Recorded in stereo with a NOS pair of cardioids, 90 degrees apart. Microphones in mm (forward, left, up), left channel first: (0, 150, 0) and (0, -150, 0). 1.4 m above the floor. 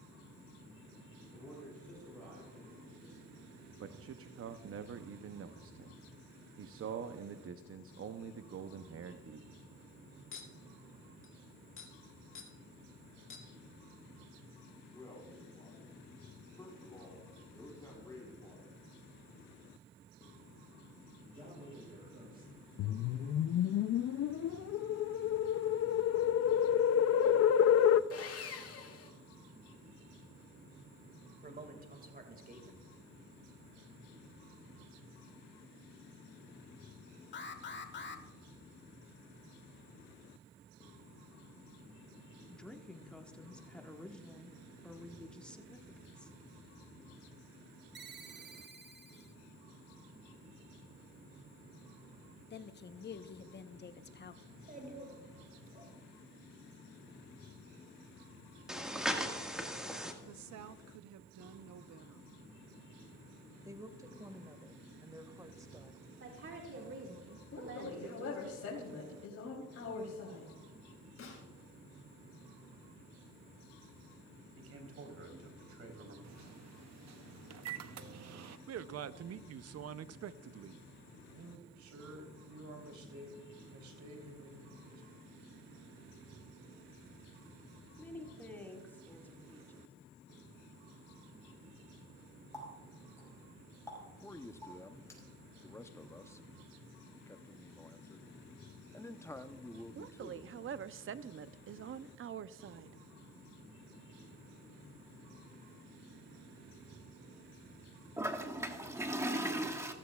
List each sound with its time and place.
1.3 s a man speaking: 5° left, 6 m
3.8 s a man speaking: 45° right, 0.7 m
10.3 s a clink: 45° left, 2.5 m
14.9 s a man speaking: 10° left, 3 m
21.3 s a man speaking: 15° right, 6.5 m
22.8 s a whoosh: 55° left, 0.5 m
28.1 s sawing: 50° left, 1.9 m
31.4 s a man speaking: 30° right, 2 m
37.3 s an alarm: 40° left, 1.4 m
42.5 s a woman speaking: 5° left, 1.3 m
48.0 s a ringtone: 35° right, 0.9 m
52.5 s a woman speaking: 35° left, 0.9 m
54.4 s a child speaking: 30° right, 4.5 m
58.7 s breathing: straight ahead, 1.7 m
60.2 s a woman speaking: 65° right, 0.7 m
63.6 s a woman speaking: 10° right, 1.7 m
66.2 s a woman speaking: 40° right, 1.8 m
67.5 s a woman speaking: 55° left, 3.5 m
71.2 s a snare drum: 45° left, 4.5 m
74.6 s a man speaking: 50° right, 3.5 m
76.2 s a microwave: 60° right, 0.7 m
78.7 s a man speaking: 60° right, 0.7 m
81.2 s a man speaking: 70° right, 3.5 m
88.0 s a woman speaking: 5° left, 2 m
92.5 s a running tap: 10° left, 5.5 m
94.2 s a man speaking: 10° left, 0.7 m
100.0 s a woman speaking: 45° right, 0.6 m
108.2 s a toilet flushing: 10° right, 1.4 m